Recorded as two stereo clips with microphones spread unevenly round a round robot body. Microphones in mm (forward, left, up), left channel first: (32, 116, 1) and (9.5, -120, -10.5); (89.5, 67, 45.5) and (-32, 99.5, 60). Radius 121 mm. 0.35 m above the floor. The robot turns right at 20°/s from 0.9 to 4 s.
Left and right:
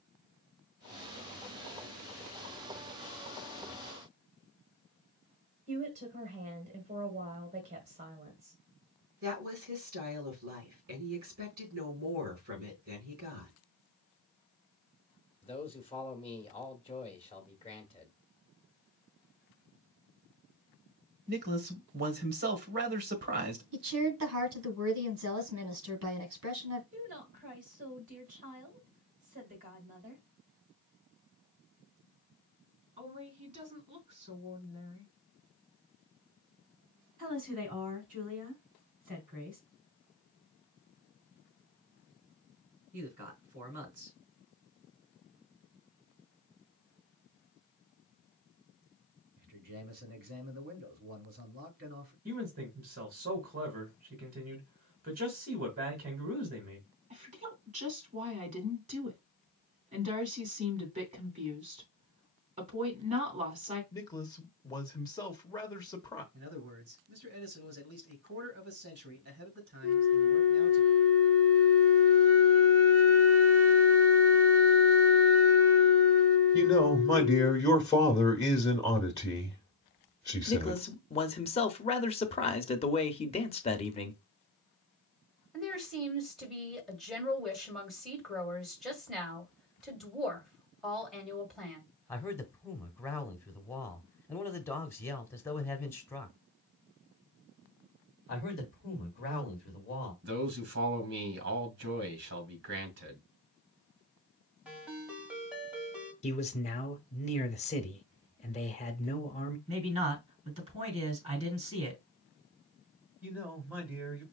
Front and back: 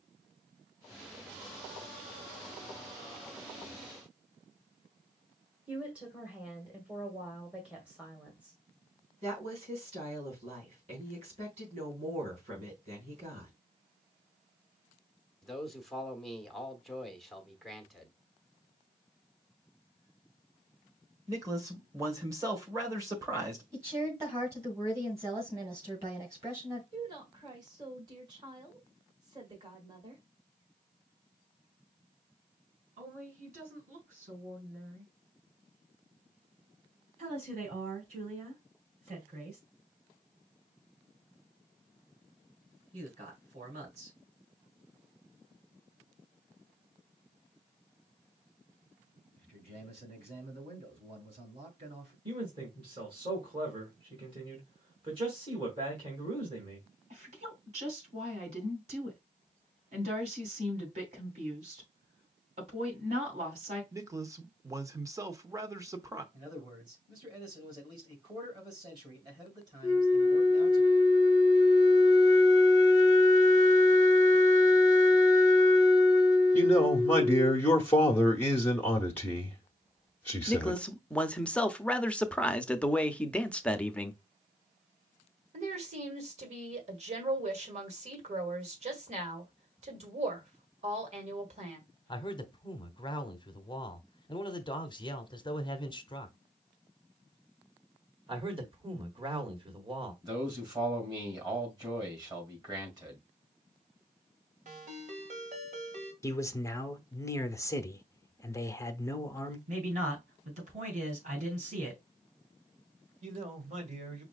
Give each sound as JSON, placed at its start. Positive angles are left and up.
{"t": 5.7, "sound": "a woman speaking", "azimuth_deg": -115, "distance_m": 1.4}
{"t": 9.2, "sound": "a woman speaking", "azimuth_deg": -145, "distance_m": 3.5}
{"t": 15.4, "sound": "a man speaking", "azimuth_deg": 55, "distance_m": 1.4}
{"t": 21.3, "sound": "a man speaking", "azimuth_deg": -130, "distance_m": 1.6}
{"t": 23.7, "sound": "a woman speaking", "azimuth_deg": -120, "distance_m": 1.9}
{"t": 26.9, "sound": "a woman speaking", "azimuth_deg": -140, "distance_m": 2.0}
{"t": 33.0, "sound": "a woman speaking", "azimuth_deg": -155, "distance_m": 3.5}
{"t": 37.2, "sound": "a woman speaking", "azimuth_deg": -150, "distance_m": 3.0}
{"t": 42.9, "sound": "a man speaking", "azimuth_deg": -150, "distance_m": 3.0}
{"t": 49.4, "sound": "a man speaking", "azimuth_deg": -145, "distance_m": 2.5}
{"t": 52.2, "sound": "a man speaking", "azimuth_deg": -140, "distance_m": 2.0}
{"t": 57.1, "sound": "a woman speaking", "azimuth_deg": -155, "distance_m": 2.5}
{"t": 63.9, "sound": "a man speaking", "azimuth_deg": 135, "distance_m": 0.9}
{"t": 66.3, "sound": "a man speaking", "azimuth_deg": -135, "distance_m": 2.5}
{"t": 69.8, "sound": "a flute", "azimuth_deg": -125, "distance_m": 3.0}
{"t": 76.5, "sound": "a man speaking", "azimuth_deg": 25, "distance_m": 1.2}
{"t": 80.5, "sound": "a man speaking", "azimuth_deg": 45, "distance_m": 0.9}
{"t": 85.5, "sound": "a woman speaking", "azimuth_deg": 175, "distance_m": 1.9}
{"t": 92.1, "sound": "a man speaking", "azimuth_deg": 5, "distance_m": 1.1}
{"t": 98.3, "sound": "a man speaking", "azimuth_deg": 125, "distance_m": 1.7}
{"t": 100.2, "sound": "a man speaking", "azimuth_deg": -130, "distance_m": 2.0}
{"t": 104.7, "sound": "a ringtone", "azimuth_deg": 180, "distance_m": 1.5}
{"t": 106.2, "sound": "a man speaking", "azimuth_deg": 35, "distance_m": 1.0}
{"t": 109.7, "sound": "a man speaking", "azimuth_deg": -160, "distance_m": 3.5}
{"t": 113.2, "sound": "a man speaking", "azimuth_deg": -175, "distance_m": 1.9}